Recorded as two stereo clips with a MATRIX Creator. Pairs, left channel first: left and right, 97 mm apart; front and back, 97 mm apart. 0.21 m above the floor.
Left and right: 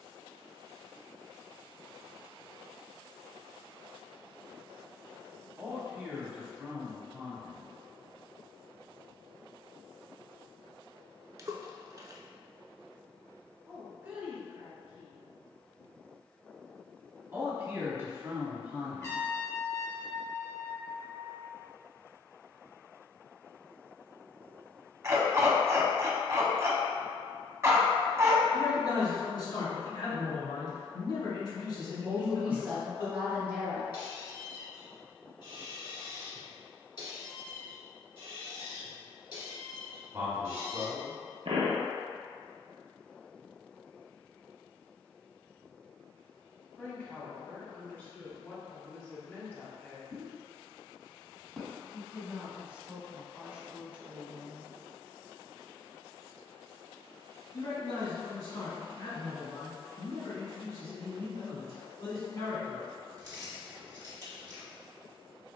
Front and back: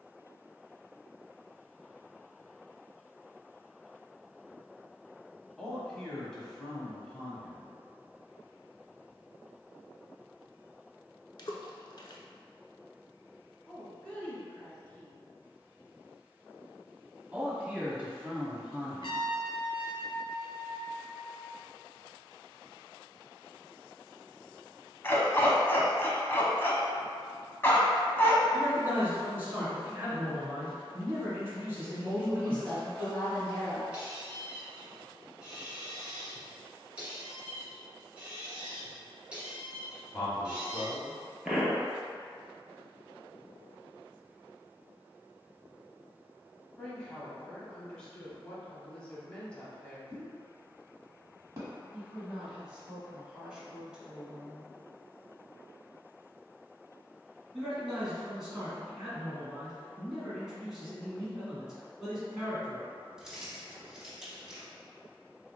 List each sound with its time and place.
5.6 s a man speaking: 70° right, 0.9 m
11.4 s a splash: 35° right, 0.5 m
13.7 s a woman speaking: 55° right, 1.6 m
17.3 s a man speaking: 125° right, 1.3 m
19.0 s a trumpet: 30° left, 0.7 m
25.0 s a dog barking: 50° right, 0.6 m
28.5 s a man speaking: 115° left, 2.0 m
32.0 s a woman speaking: 50° right, 1.2 m
33.9 s a squeak: 105° left, 1.7 m
40.1 s a man speaking: 65° right, 1.8 m
41.5 s a pop: 95° right, 0.8 m
46.8 s a woman speaking: 60° left, 1.3 m
50.1 s a pop: 165° left, 1.2 m
51.9 s a woman speaking: 120° right, 1.0 m
57.5 s a man speaking: 100° left, 1.9 m
63.2 s keys jangling: 100° right, 1.1 m